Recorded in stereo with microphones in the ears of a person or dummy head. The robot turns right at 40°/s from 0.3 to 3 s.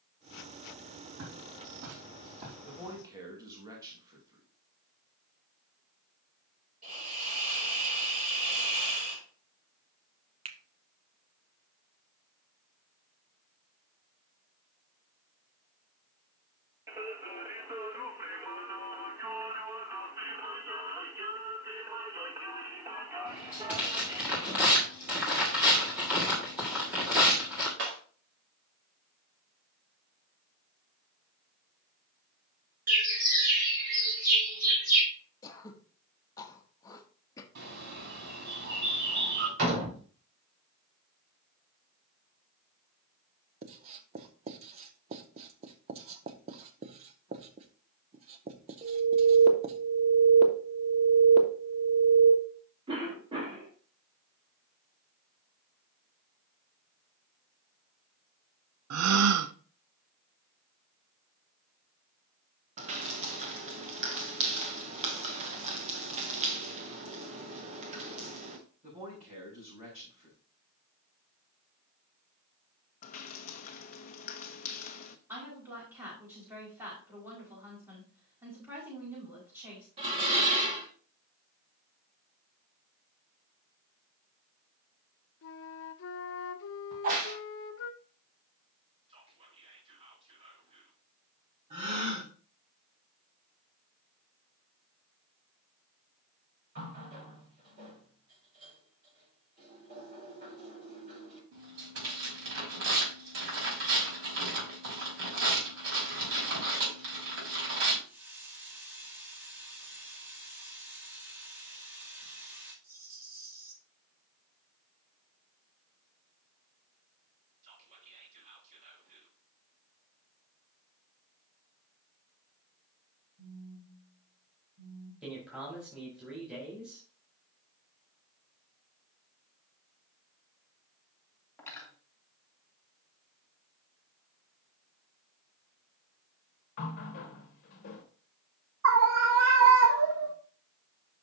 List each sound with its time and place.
1.2 s footsteps: 55° right (ahead or behind), 4 m; by 2.5 s 30° right (ahead or behind), 3.5 m
2.6 s a man speaking: 5° right (ahead or behind), 1.8 m; by 4.5 s 15° right (ahead or behind), 1.8 m
6.8 s a hiss: 40° right (ahead or behind), 6 m
10.4 s a finger snap: 30° right (ahead or behind), 1.1 m
16.9 s singing: 15° right (ahead or behind), 1.6 m
23.2 s tearing paper: 10° right (ahead or behind), 1.6 m
27.8 s breaking glass: 55° right (ahead or behind), 2.0 m
32.9 s a bird: 50° right (ahead or behind), 4 m
35.4 s throat clearing: 20° left (ahead or behind), 1.0 m
37.5 s a bird: 55° right (ahead or behind), 6.5 m
39.6 s a door slam: 70° right (ahead or behind), 4.5 m
43.6 s writing: 30° right (ahead or behind), 0.7 m
48.8 s an alarm: 5° right (ahead or behind), 2.0 m
52.9 s a cough: 25° right (ahead or behind), 1.9 m
58.9 s a gasp: 90° right, 0.7 m
62.8 s dripping: 35° right (ahead or behind), 0.9 m
68.8 s a man speaking: 35° right (ahead or behind), 5 m
73.0 s dripping: 40° left (ahead or behind), 0.8 m
75.3 s a woman speaking: 15° right (ahead or behind), 4.5 m
80.0 s dishes clattering: 30° right (ahead or behind), 1.7 m
85.4 s a flute: 70° left (ahead or behind), 0.8 m
86.9 s a crack: 40° right (ahead or behind), 1.3 m
89.1 s whispering: 30° right (ahead or behind), 2.5 m
91.7 s a gasp: 30° right (ahead or behind), 5.5 m
96.8 s a running tap: 45° right (ahead or behind), 5.5 m
101.5 s tearing paper: 65° right (ahead or behind), 5 m
108.0 s a hiss: 10° right (ahead or behind), 3 m
112.8 s a rattle: 15° right (ahead or behind), 4 m
117.6 s whispering: 40° right (ahead or behind), 2 m
123.4 s a phone buzzing: 50° right (ahead or behind), 3 m
125.2 s a man speaking: 5° right (ahead or behind), 3.5 m
131.6 s cutlery clinking: 10° left (ahead or behind), 2.0 m
136.8 s a running tap: 50° left (ahead or behind), 1.2 m
138.8 s a scream: 75° right (ahead or behind), 1.1 m